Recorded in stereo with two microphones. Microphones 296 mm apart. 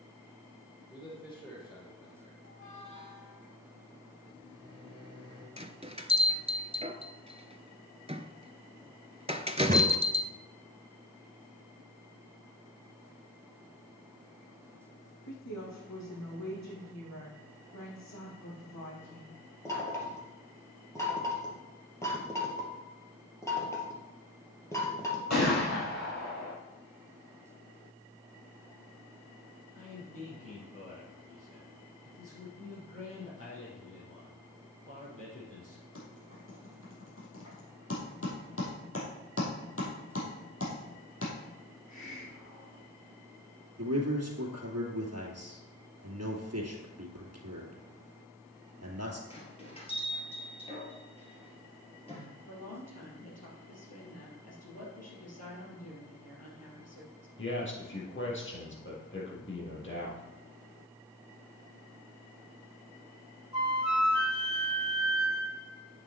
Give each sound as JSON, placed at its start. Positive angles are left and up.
{"t": 0.9, "sound": "a man speaking", "side_deg": 15, "distance_m": 4.0}
{"t": 2.4, "sound": "a squeak", "side_deg": 45, "distance_m": 2.5}
{"t": 4.2, "sound": "a microwave", "side_deg": 15, "distance_m": 2.0}
{"t": 5.6, "sound": "a bell", "side_deg": -20, "distance_m": 0.5}
{"t": 9.7, "sound": "a crack", "side_deg": -30, "distance_m": 0.6}
{"t": 15.3, "sound": "a woman speaking", "side_deg": 65, "distance_m": 5.0}
{"t": 19.6, "sound": "knocking", "side_deg": 10, "distance_m": 2.5}
{"t": 25.3, "sound": "a gunshot", "side_deg": 65, "distance_m": 4.0}
{"t": 29.7, "sound": "a man speaking", "side_deg": 50, "distance_m": 4.0}
{"t": 36.0, "sound": "typing on a keyboard", "side_deg": 50, "distance_m": 3.0}
{"t": 41.9, "sound": "a hiss", "side_deg": 70, "distance_m": 3.5}
{"t": 43.8, "sound": "a man speaking", "side_deg": -60, "distance_m": 2.0}
{"t": 49.3, "sound": "a bell", "side_deg": 20, "distance_m": 2.5}
{"t": 52.5, "sound": "a woman speaking", "side_deg": 60, "distance_m": 3.0}
{"t": 57.4, "sound": "a man speaking", "side_deg": 40, "distance_m": 3.0}
{"t": 63.5, "sound": "a flute", "side_deg": 60, "distance_m": 0.8}